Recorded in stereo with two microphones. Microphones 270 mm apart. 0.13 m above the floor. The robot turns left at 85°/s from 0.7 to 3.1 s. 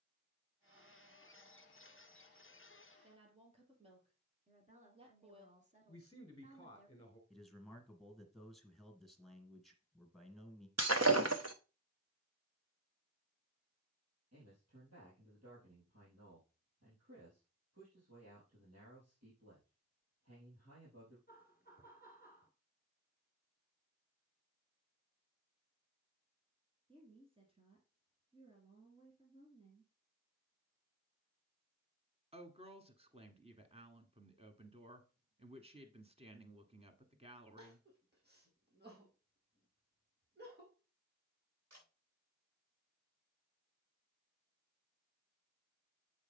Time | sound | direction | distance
3.0 | a woman speaking | 25° right (ahead or behind) | 3 m
4.5 | a woman speaking | 25° right (ahead or behind) | 1.6 m
5.9 | a man speaking | 20° left (ahead or behind) | 1.3 m
7.3 | a man speaking | centre (ahead or behind) | 1.7 m
10.8 | breaking glass | 65° right (ahead or behind) | 0.8 m
14.3 | a man speaking | 65° right (ahead or behind) | 4.5 m
21.3 | laughter | 35° left (ahead or behind) | 1.9 m
26.9 | a woman speaking | 20° right (ahead or behind) | 1.8 m
32.3 | a woman speaking | 20° right (ahead or behind) | 1.1 m
37.6 | crying | 40° right (ahead or behind) | 3.5 m
41.7 | a camera shutter | 80° right | 4.5 m